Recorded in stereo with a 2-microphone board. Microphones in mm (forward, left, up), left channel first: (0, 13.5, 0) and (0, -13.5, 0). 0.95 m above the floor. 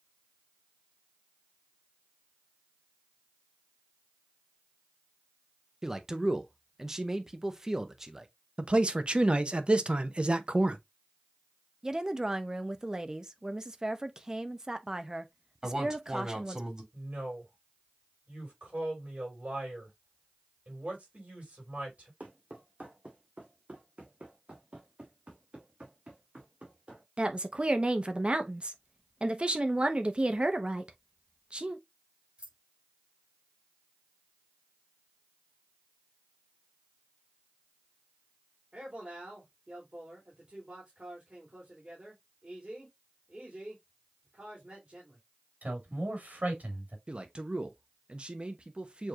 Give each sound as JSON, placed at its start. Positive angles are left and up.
{"t": 5.8, "sound": "a man speaking", "side_deg": -20, "distance_m": 0.7}
{"t": 8.6, "sound": "a man speaking", "side_deg": -40, "distance_m": 0.7}
{"t": 11.8, "sound": "a woman speaking", "side_deg": -25, "distance_m": 0.6}
{"t": 15.6, "sound": "a man speaking", "side_deg": -25, "distance_m": 2.5}
{"t": 16.9, "sound": "a woman speaking", "side_deg": -65, "distance_m": 4.5}
{"t": 22.2, "sound": "footsteps", "side_deg": -65, "distance_m": 2.0}
{"t": 27.2, "sound": "a woman speaking", "side_deg": -40, "distance_m": 0.8}
{"t": 32.4, "sound": "keys jangling", "side_deg": -45, "distance_m": 3.5}
{"t": 38.7, "sound": "a man speaking", "side_deg": -50, "distance_m": 3.0}
{"t": 45.6, "sound": "a man speaking", "side_deg": -80, "distance_m": 1.7}
{"t": 47.1, "sound": "a man speaking", "side_deg": -40, "distance_m": 0.8}